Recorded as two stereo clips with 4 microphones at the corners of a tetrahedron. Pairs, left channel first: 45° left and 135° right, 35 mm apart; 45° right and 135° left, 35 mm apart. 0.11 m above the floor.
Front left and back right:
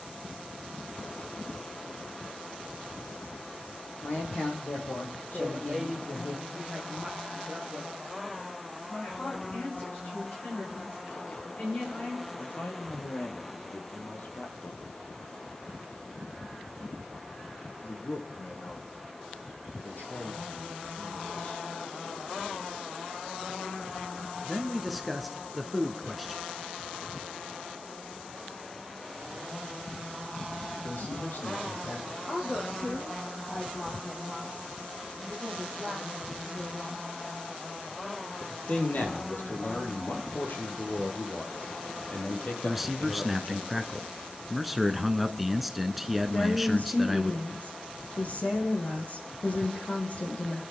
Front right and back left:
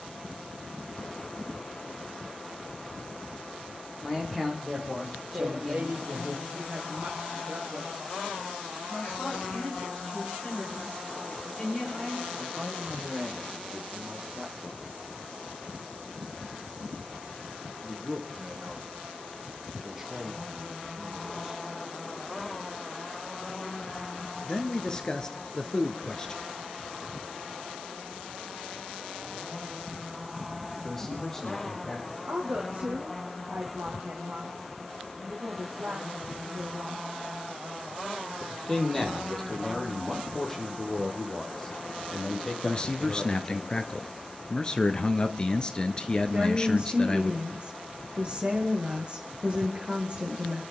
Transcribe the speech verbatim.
My account, therefore, shall begin with this. We have much to grapple. My heart yearns to attend it, and yet I... I find another angle which we might grapple with. The rook may not betray any weakness. Then we discussed the food question. Percy herself in fact. I'll go too, cried Blockhead Mom. Because it's laughing at your wrong. The thing now was to learn what portion of the world he was, and then take the receiver snapped and crackled. Mercer had hung up the instant he had my assurance that I would... The sailor lass was in constant dilemma.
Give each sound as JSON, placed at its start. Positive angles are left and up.
{"t": 4.0, "sound": "a man speaking", "azimuth_deg": 45, "distance_m": 5.5}
{"t": 5.3, "sound": "a woman speaking", "azimuth_deg": 135, "distance_m": 2.5}
{"t": 8.9, "sound": "a woman speaking", "azimuth_deg": 20, "distance_m": 10.0}
{"t": 12.4, "sound": "a woman speaking", "azimuth_deg": 65, "distance_m": 3.5}
{"t": 17.8, "sound": "a man speaking", "azimuth_deg": 60, "distance_m": 5.0}
{"t": 24.4, "sound": "a man speaking", "azimuth_deg": -45, "distance_m": 1.5}
{"t": 30.8, "sound": "a man speaking", "azimuth_deg": 35, "distance_m": 4.5}
{"t": 32.3, "sound": "a woman speaking", "azimuth_deg": 105, "distance_m": 4.0}
{"t": 38.4, "sound": "a man speaking", "azimuth_deg": 35, "distance_m": 4.0}
{"t": 42.6, "sound": "a man speaking", "azimuth_deg": -55, "distance_m": 1.2}
{"t": 46.3, "sound": "a woman speaking", "azimuth_deg": 80, "distance_m": 4.5}